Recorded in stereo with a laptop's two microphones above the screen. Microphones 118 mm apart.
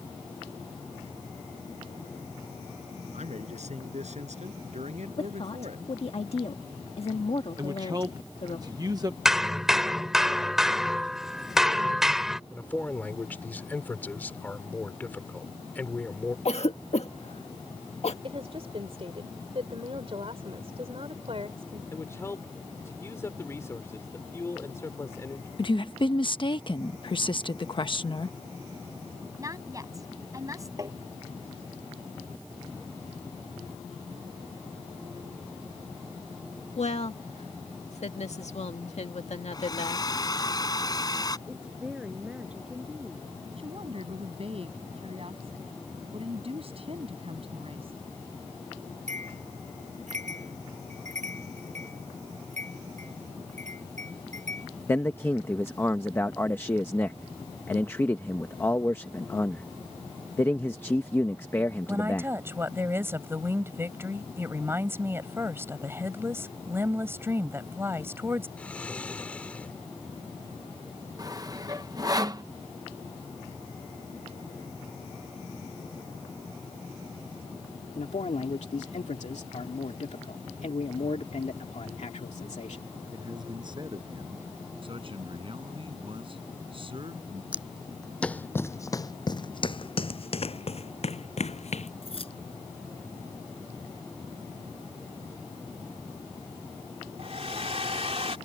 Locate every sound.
3.1 s a man speaking: 75° right (ahead or behind); by 5.8 s 70° right (ahead or behind)
5.2 s a woman speaking: 55° left (ahead or behind)
7.6 s a man speaking: 35° right (ahead or behind)
9.2 s hammering: 5° right (ahead or behind)
12.5 s a man speaking: 15° left (ahead or behind)
16.4 s a cough: 65° left (ahead or behind)
18.2 s a woman speaking: 55° right (ahead or behind)
21.9 s a man speaking: 25° left (ahead or behind)
25.6 s a woman speaking: 45° left (ahead or behind)
29.4 s a woman speaking: 30° right (ahead or behind)
30.8 s tapping: 30° right (ahead or behind)
36.8 s a woman speaking: 65° left (ahead or behind)
39.5 s a hair dryer: 35° left (ahead or behind)
41.5 s a woman speaking: 10° right (ahead or behind)
43.6 s a woman speaking: 55° right (ahead or behind)
49.1 s a bell: 90° right
54.9 s a man speaking: 20° left (ahead or behind)
61.9 s a woman speaking: 20° right (ahead or behind)
68.6 s snoring: 10° left (ahead or behind)
71.2 s sawing: 30° right (ahead or behind)
78.0 s a man speaking: 75° left (ahead or behind)
83.1 s a man speaking: 40° right (ahead or behind)
84.8 s a man speaking: 45° right (ahead or behind)
87.5 s footsteps: 10° right (ahead or behind); by 91.9 s 70° left (ahead or behind)
92.0 s keys jangling: 50° left (ahead or behind)
97.2 s a hair dryer: 60° right (ahead or behind)